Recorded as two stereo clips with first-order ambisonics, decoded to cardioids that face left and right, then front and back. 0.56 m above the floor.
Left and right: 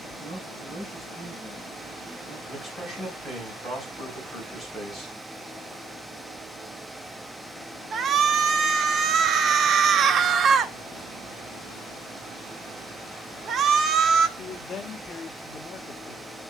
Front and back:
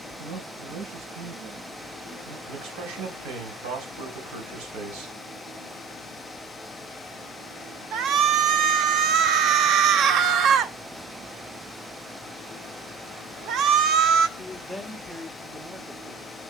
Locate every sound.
0.2 s a man speaking: 170° right, 7 m
2.5 s a man speaking: 170° right, 4 m
7.9 s a shout: 145° right, 1.0 m
14.4 s a man speaking: 85° left, 0.7 m